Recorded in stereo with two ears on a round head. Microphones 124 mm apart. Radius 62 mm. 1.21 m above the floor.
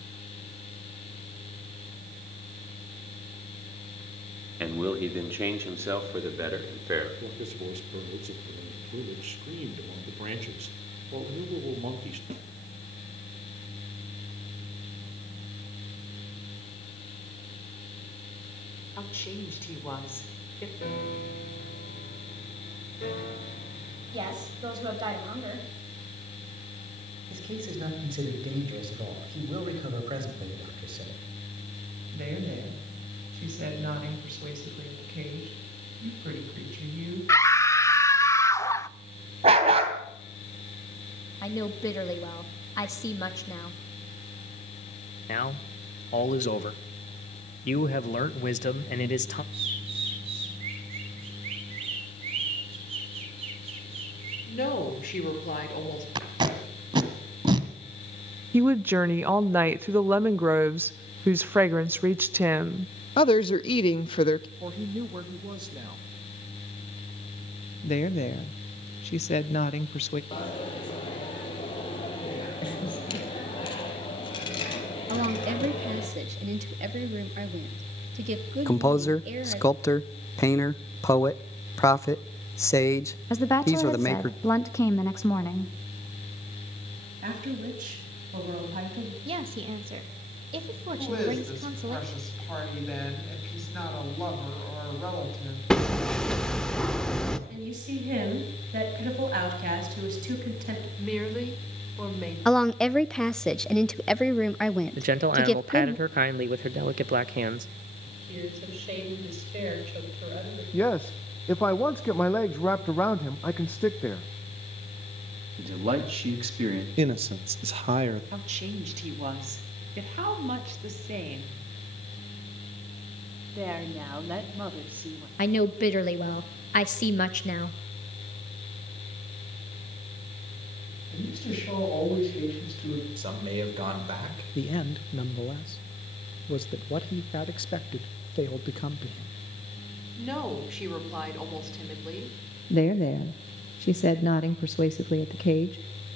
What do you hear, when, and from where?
4.6 s a man speaking: 10° right (ahead or behind), 2 m; by 7.1 s 25° right (ahead or behind), 3.5 m
7.2 s a man speaking: 55° right (ahead or behind), 3 m
12.3 s a snare drum: 50° right (ahead or behind), 1.8 m
19.0 s a woman speaking: 20° left (ahead or behind), 4 m
20.8 s a piano: 75° left (ahead or behind), 4 m
24.1 s a woman speaking: 35° right (ahead or behind), 7 m
27.3 s a man speaking: 40° right (ahead or behind), 5 m
32.1 s a woman speaking: 75° right (ahead or behind), 7.5 m
37.3 s a scream: 20° left (ahead or behind), 0.6 m
39.4 s a dog barking: 45° right (ahead or behind), 3 m
41.4 s a woman speaking: 25° left (ahead or behind), 2 m
45.3 s a man speaking: 60° left (ahead or behind), 1.0 m
49.5 s a bird: 50° right (ahead or behind), 6.5 m
54.5 s a woman speaking: 70° left (ahead or behind), 5 m
56.1 s tape being pulled: 35° right (ahead or behind), 1.7 m
58.5 s a woman speaking: 15° right (ahead or behind), 0.5 m
63.2 s a woman speaking: 40° left (ahead or behind), 0.6 m
64.6 s a woman speaking: 35° right (ahead or behind), 1.6 m
67.8 s a woman speaking: 50° left (ahead or behind), 0.7 m
70.3 s a dropped coin: 35° left (ahead or behind), 4 m
75.1 s a woman speaking: 55° right (ahead or behind), 2 m
78.7 s a man speaking: 20° left (ahead or behind), 0.5 m
83.3 s a woman speaking: 25° left (ahead or behind), 1.2 m
87.2 s a woman speaking: 65° right (ahead or behind), 8 m
89.2 s a woman speaking: 45° right (ahead or behind), 2 m
91.0 s a woman speaking: 5° left (ahead or behind), 8.5 m
95.7 s hammering: 5° left (ahead or behind), 1.5 m
97.5 s a woman speaking: 70° right (ahead or behind), 8 m
101.0 s a woman speaking: centre (ahead or behind), 3.5 m
102.5 s a woman speaking: 5° left (ahead or behind), 0.5 m
105.0 s a man speaking: 65° right (ahead or behind), 0.5 m
108.2 s a woman speaking: 55° right (ahead or behind), 7.5 m
110.7 s a man speaking: 15° left (ahead or behind), 0.6 m
115.6 s a man speaking: 45° right (ahead or behind), 3 m
117.0 s a man speaking: 50° right (ahead or behind), 0.9 m
118.3 s a woman speaking: 55° right (ahead or behind), 3 m
123.5 s a woman speaking: 15° right (ahead or behind), 2.5 m
125.4 s a woman speaking: 65° left (ahead or behind), 1.4 m
131.1 s a man speaking: 45° left (ahead or behind), 9.5 m
133.2 s a man speaking: 40° right (ahead or behind), 4 m
134.6 s a man speaking: 40° left (ahead or behind), 0.8 m
140.2 s a woman speaking: 5° right (ahead or behind), 4 m
142.7 s a woman speaking: 60° left (ahead or behind), 0.7 m